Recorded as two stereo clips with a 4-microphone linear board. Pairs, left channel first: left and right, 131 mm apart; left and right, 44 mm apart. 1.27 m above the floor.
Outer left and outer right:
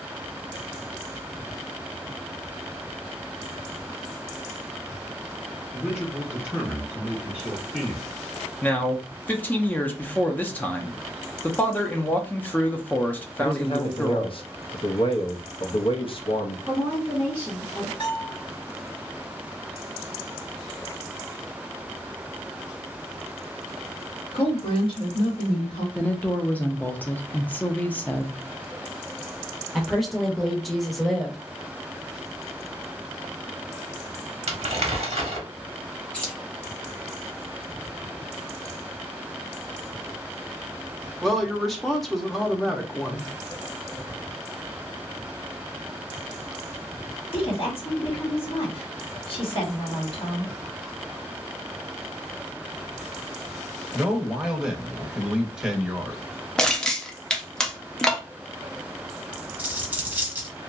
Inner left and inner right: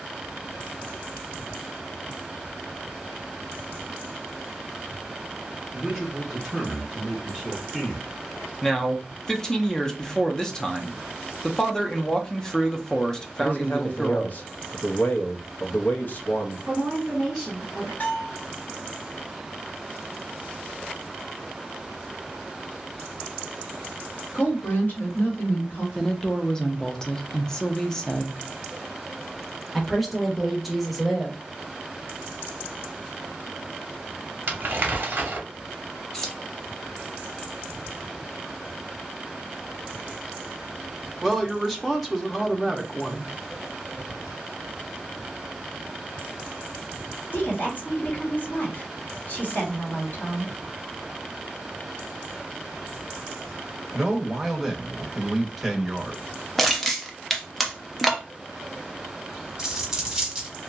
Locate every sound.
5.7 s a man speaking: 15° left (ahead or behind), 0.8 m
8.6 s a man speaking: 15° left (ahead or behind), 0.5 m
13.4 s a man speaking: 45° left (ahead or behind), 0.6 m
16.7 s a woman speaking: 5° left (ahead or behind), 0.7 m
18.0 s a bell: 40° left (ahead or behind), 0.9 m
24.3 s a woman speaking: 45° left (ahead or behind), 1.0 m
25.9 s a woman speaking: 15° left (ahead or behind), 0.5 m
29.7 s a woman speaking: centre (ahead or behind), 0.8 m
34.5 s crumpling: 55° right (ahead or behind), 0.9 m
36.1 s keys jangling: 10° left (ahead or behind), 0.9 m
41.2 s a woman speaking: centre (ahead or behind), 0.7 m
47.3 s a woman speaking: 45° left (ahead or behind), 1.0 m
53.9 s a man speaking: 5° right (ahead or behind), 0.8 m
56.6 s crushing: 5° left (ahead or behind), 0.6 m
59.6 s a dropped coin: 10° right (ahead or behind), 1.1 m